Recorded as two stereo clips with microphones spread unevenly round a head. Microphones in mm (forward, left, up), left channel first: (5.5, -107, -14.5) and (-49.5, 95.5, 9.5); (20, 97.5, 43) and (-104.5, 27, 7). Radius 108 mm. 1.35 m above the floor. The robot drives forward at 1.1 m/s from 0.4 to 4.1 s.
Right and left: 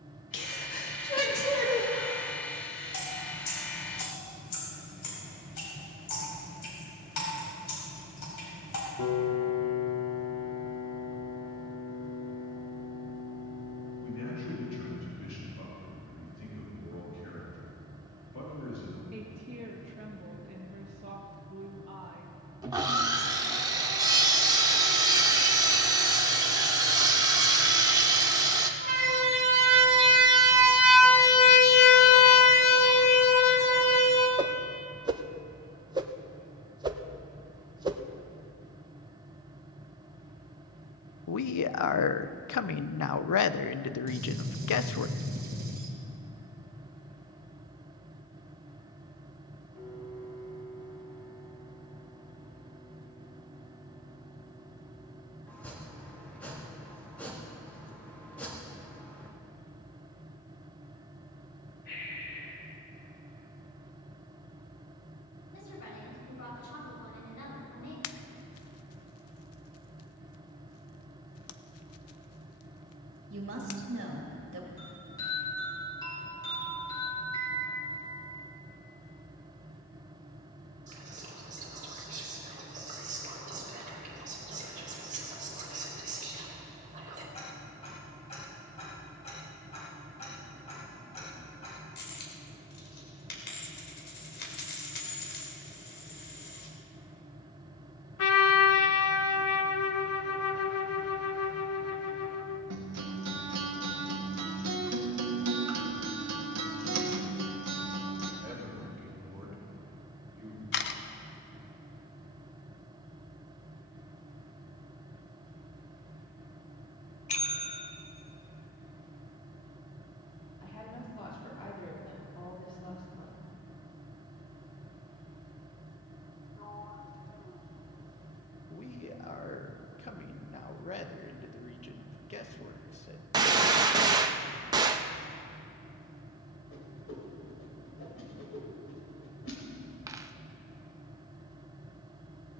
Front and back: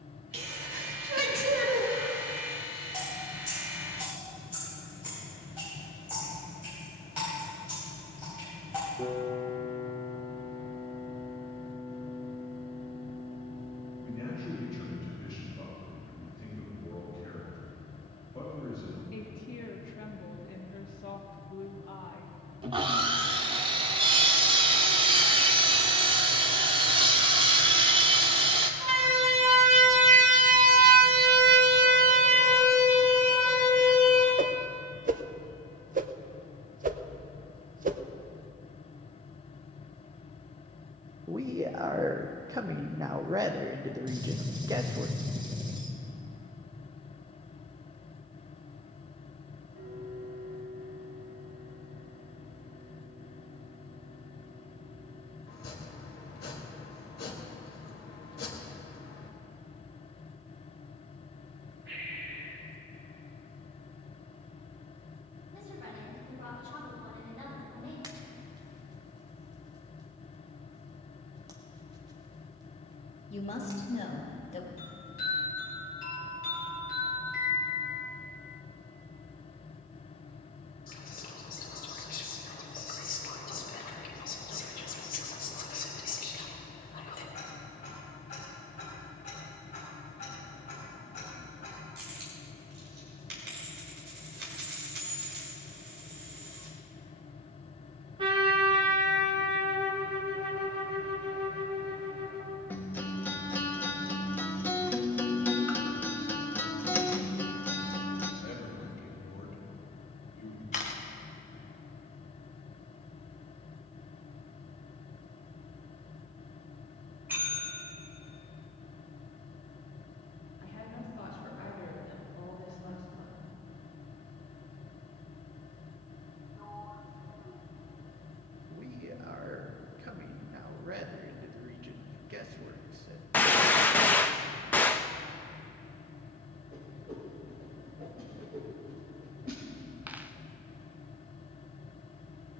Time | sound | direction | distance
0.3 | a sneeze | 105° right | 1.0 m
2.9 | dripping | 55° right | 6 m
9.0 | a piano | 50° right | 0.8 m
14.0 | a man speaking | 45° right | 3 m
19.1 | a woman speaking | 40° left | 1.3 m
22.6 | sawing | 155° left | 1.1 m
28.8 | a siren | 160° left | 2.5 m
34.4 | a whoosh | 175° left | 0.7 m
41.3 | a man speaking | 75° right | 0.6 m
44.1 | a gunshot | 155° left | 2 m
49.8 | a piano | 160° right | 4 m
55.5 | chopping | 10° left | 1.8 m
61.9 | breathing | 120° right | 3.5 m
65.5 | a woman speaking | 85° right | 6 m
68.0 | a pop | 70° right | 0.6 m
73.3 | a woman speaking | 65° left | 2.5 m
74.8 | a chime | straight ahead | 6.5 m
80.9 | whispering | 45° left | 3 m
87.3 | ticking | 10° right | 5.5 m
92.0 | a dropped coin | 115° right | 3 m
98.2 | a trumpet | 90° right | 0.9 m
102.7 | a guitar | 110° left | 1.6 m
108.4 | a man speaking | 25° left | 4 m
110.7 | a camera shutter | 30° right | 0.7 m
117.3 | a bell | 55° right | 1.1 m
120.6 | a woman speaking | 5° right | 3 m
126.6 | a sliding door | 25° right | 0.9 m
128.7 | a man speaking | 135° right | 1.1 m
133.3 | a gunshot | 65° left | 0.6 m
136.7 | a whoosh | 100° right | 3.5 m
140.1 | a dropped coin | 105° left | 0.6 m